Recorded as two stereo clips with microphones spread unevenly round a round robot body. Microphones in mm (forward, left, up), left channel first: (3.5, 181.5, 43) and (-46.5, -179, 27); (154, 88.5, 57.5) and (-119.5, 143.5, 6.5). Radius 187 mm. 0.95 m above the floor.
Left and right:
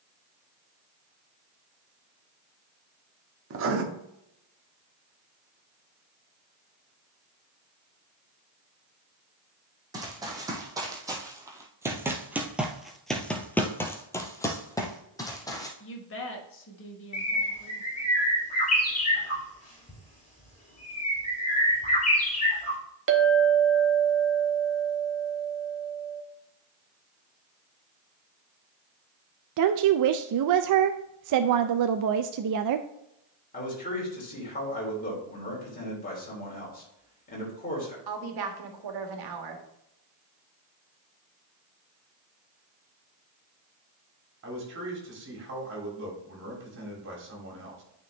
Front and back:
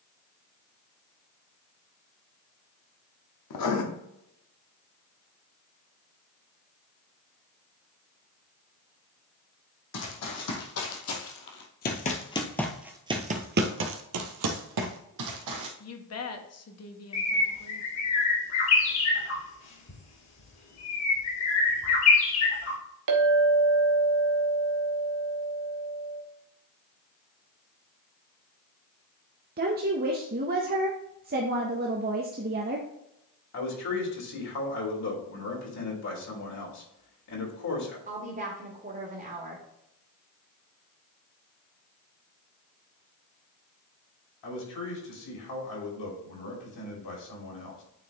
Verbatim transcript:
You bet, said Davy emphatically. "Don't you wish you was her?" said one of the little boys to the other. I was curious to see how I would look when represented by someone else, and of course I I'll be back in a quarter of an hour. I was curious to see how I would look when represented by someone else.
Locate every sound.
3.5 s writing: 40° right, 0.9 m
9.9 s running footsteps: 15° right, 2 m; by 15.7 s 160° left, 2 m
15.8 s a woman speaking: 25° left, 1.5 m
17.1 s a bird: 10° left, 4 m
23.1 s a clink: 155° right, 0.9 m
29.6 s a woman speaking: 135° right, 0.5 m
33.5 s a man speaking: 15° left, 3.5 m
38.1 s a woman speaking: 125° right, 1.6 m
44.4 s a man speaking: 40° right, 3 m